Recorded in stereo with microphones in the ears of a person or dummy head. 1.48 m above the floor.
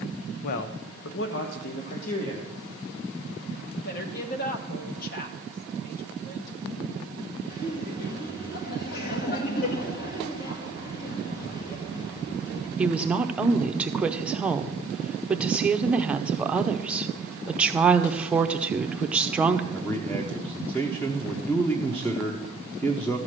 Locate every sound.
0.4 s a man speaking: 45° left (ahead or behind), 0.6 m
3.9 s a woman speaking: 50° left (ahead or behind), 1.2 m
7.5 s laughter: 55° left (ahead or behind), 1.9 m
12.8 s a woman speaking: 10° right (ahead or behind), 0.7 m
19.7 s a man speaking: 5° left (ahead or behind), 0.8 m